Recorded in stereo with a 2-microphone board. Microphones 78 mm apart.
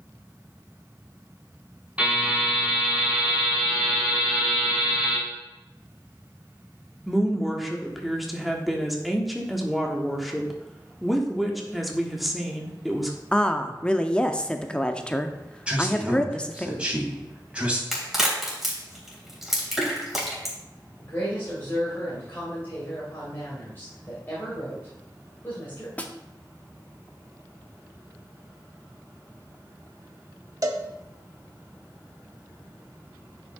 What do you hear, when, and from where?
2.0 s a buzzer: 10° right (ahead or behind), 4.5 m
7.1 s a woman speaking: centre (ahead or behind), 1.2 m
13.3 s a woman speaking: 10° left (ahead or behind), 0.6 m
15.7 s a man speaking: 15° right (ahead or behind), 3 m
17.9 s a crack: 5° right (ahead or behind), 3 m
21.0 s a woman speaking: 30° left (ahead or behind), 2 m
26.0 s a snare drum: 20° left (ahead or behind), 0.7 m
30.6 s a cowbell: 45° right (ahead or behind), 0.8 m